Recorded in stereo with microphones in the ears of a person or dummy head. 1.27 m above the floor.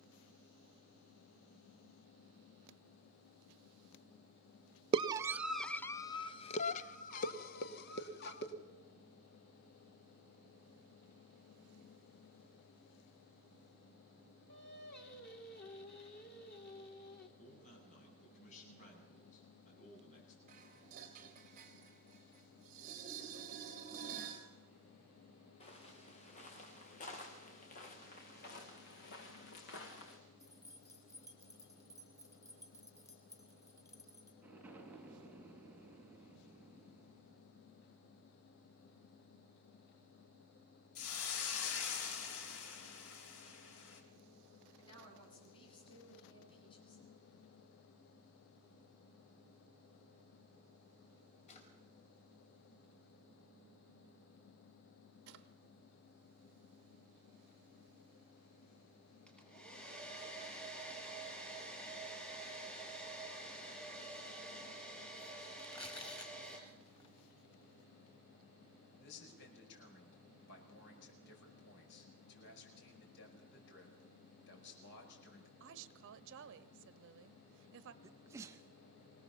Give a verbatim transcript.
This has been determined by borings at different points to ascertain the depth of the drift that was lodged during the... I should call it jolly, said Lily. If I...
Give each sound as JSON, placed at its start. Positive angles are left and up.
{"t": 4.9, "sound": "a scream", "side_deg": -30, "distance_m": 0.8}
{"t": 14.5, "sound": "singing", "side_deg": 55, "distance_m": 2.0}
{"t": 17.4, "sound": "a man speaking", "side_deg": 45, "distance_m": 8.5}
{"t": 20.5, "sound": "dishes clattering", "side_deg": -45, "distance_m": 3.5}
{"t": 25.6, "sound": "footsteps", "side_deg": 35, "distance_m": 5.5}
{"t": 30.4, "sound": "keys jangling", "side_deg": 15, "distance_m": 1.1}
{"t": 34.4, "sound": "an explosion", "side_deg": -10, "distance_m": 4.5}
{"t": 41.0, "sound": "a hiss", "side_deg": 80, "distance_m": 3.5}
{"t": 44.8, "sound": "a woman speaking", "side_deg": 30, "distance_m": 8.0}
{"t": 51.5, "sound": "a drawer", "side_deg": 35, "distance_m": 4.5}
{"t": 55.3, "sound": "a drawer", "side_deg": -60, "distance_m": 1.2}
{"t": 59.3, "sound": "a hair dryer", "side_deg": 5, "distance_m": 5.0}
{"t": 65.6, "sound": "tearing paper", "side_deg": 30, "distance_m": 1.7}
{"t": 69.0, "sound": "a man speaking", "side_deg": 65, "distance_m": 6.0}
{"t": 75.6, "sound": "a woman speaking", "side_deg": -75, "distance_m": 1.2}
{"t": 78.0, "sound": "a sneeze", "side_deg": -15, "distance_m": 0.5}